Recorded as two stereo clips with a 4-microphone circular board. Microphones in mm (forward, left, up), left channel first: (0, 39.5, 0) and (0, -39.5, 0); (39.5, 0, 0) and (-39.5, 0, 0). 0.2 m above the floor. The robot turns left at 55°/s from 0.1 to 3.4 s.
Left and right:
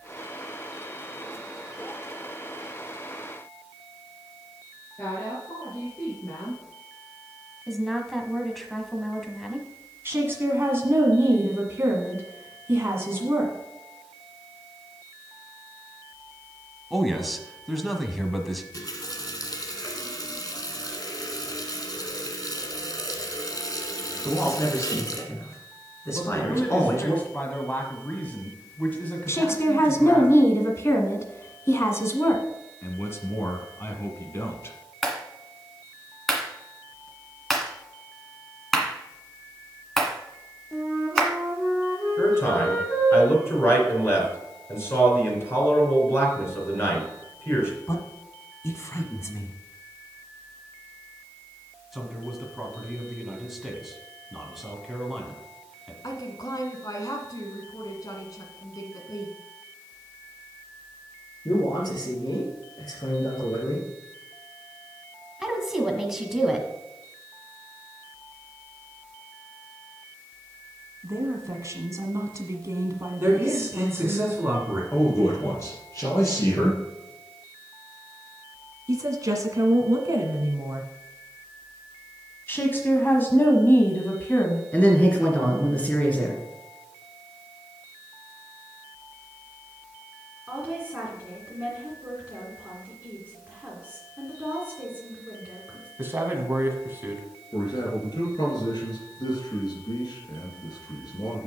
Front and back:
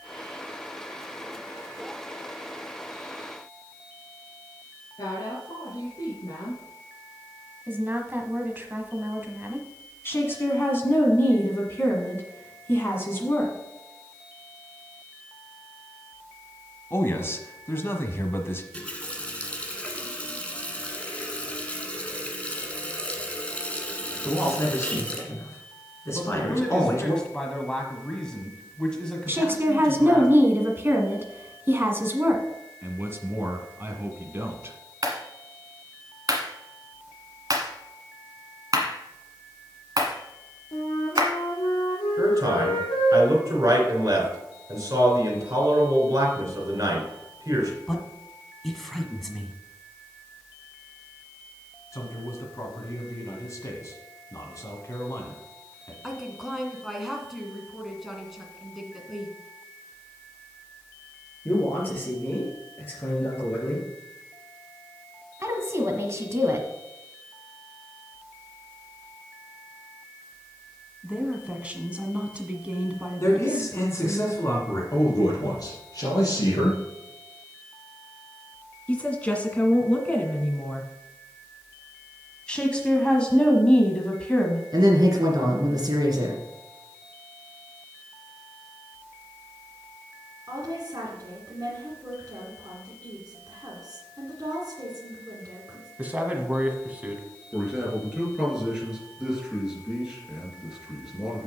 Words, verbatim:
Is not that word a trifle melodramatic? Shakespeare has no need of a pyramid. He has his work. Oh yes, there's nothing here but this... The walls never seem thick enough. The spiders always fixed by their lack of reason, which is a... Shakespeare has no need of a pyramid. He has his work. And what's more, I hope you don't. For a time, I looked to right and left, and saw the intolerable blackness of the night, pierced. But it frightens me. Sumter was the property of the United States, not of South Carolina. I can climb if I have to, reported Johnny Chuck indignantly. You want to see me? Exclaimed Uncle Wiggily. I don't see what makes you do it. Their affections are not to be gained by... There is a successful operator. I will go at once. Shall I see her? He says Jessica won't look at him anymore. Shakespeare has no need of a pyramid. And then Hicks went on with a serious air. All day Saturday, the men had worked down upon the eaves of the house, and the dolls facing the window could... The savage warrior pursued. For example, the two propositions, this tree is a beech and this tree is not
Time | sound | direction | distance
5.0 | a woman speaking | 30° left | 3.5 m
7.7 | a woman speaking | 175° left | 1.3 m
10.1 | a woman speaking | 45° right | 1.8 m
16.9 | a man speaking | straight ahead | 1.1 m
18.7 | a running tap | 70° left | 1.3 m
24.2 | a man speaking | 45° left | 2.5 m
26.1 | a man speaking | 65° left | 1.1 m
29.3 | a woman speaking | 130° left | 1.4 m
32.8 | a man speaking | 130° left | 1.5 m
35.0 | a clap | 175° left | 1.7 m
40.7 | a flute | 10° left | 3.5 m
42.2 | a man speaking | 140° left | 3 m
47.9 | a man speaking | 90° left | 1.4 m
51.9 | a man speaking | 5° right | 2 m
56.0 | a woman speaking | 95° left | 1.9 m
61.5 | a man speaking | 65° left | 3 m
65.4 | a woman speaking | 170° right | 1.4 m
71.0 | a woman speaking | 115° right | 1.4 m
73.2 | a man speaking | 40° right | 2.5 m
74.9 | a man speaking | 40° left | 4.5 m
78.9 | a woman speaking | 65° right | 1.5 m
82.5 | a woman speaking | 65° left | 1.2 m
84.7 | a man speaking | 160° left | 2.5 m
90.5 | a woman speaking | 160° right | 2.5 m
96.0 | a man speaking | 125° right | 1.4 m
97.5 | a man speaking | 100° left | 3 m